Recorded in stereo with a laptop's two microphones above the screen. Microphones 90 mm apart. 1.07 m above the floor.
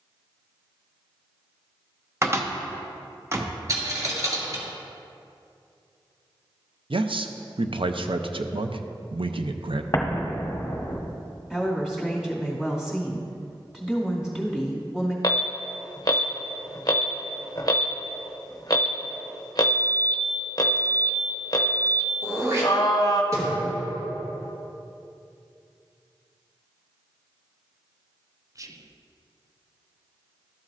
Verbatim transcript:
Yes, replied Striped Chipmunk, winking at Grin. However strange it may well seem, to do one's duty will make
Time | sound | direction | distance
2.2 | a cupboard door | 30° right (ahead or behind) | 0.6 m
3.7 | a dropped coin | 35° right (ahead or behind) | 1.8 m
6.9 | a man speaking | 70° right (ahead or behind) | 0.6 m
9.9 | an explosion | 35° left (ahead or behind) | 0.8 m
11.5 | a woman speaking | 5° right (ahead or behind) | 2.5 m
15.2 | an alarm | 45° left (ahead or behind) | 0.6 m
22.2 | throat clearing | 40° right (ahead or behind) | 1.6 m
28.6 | whispering | 35° right (ahead or behind) | 0.6 m